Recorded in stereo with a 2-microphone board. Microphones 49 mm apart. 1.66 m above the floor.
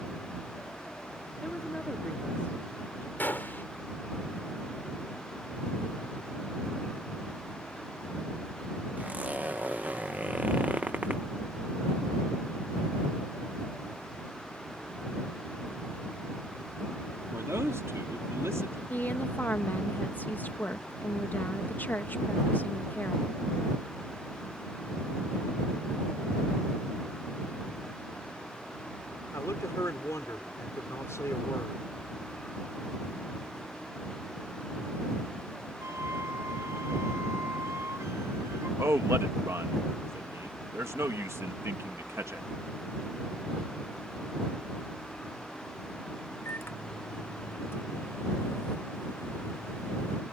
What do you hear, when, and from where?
1.4 s a woman speaking: 10° left (ahead or behind); by 3.1 s 50° left (ahead or behind)
3.2 s a gunshot: 40° left (ahead or behind)
9.0 s a zipper: 35° right (ahead or behind)
17.3 s a man speaking: 70° right (ahead or behind)
18.9 s a woman speaking: 40° left (ahead or behind)
29.3 s a man speaking: 75° left (ahead or behind)
35.8 s a flute: 70° right (ahead or behind)
38.8 s a man speaking: 70° right (ahead or behind)
46.5 s a microwave: 55° left (ahead or behind)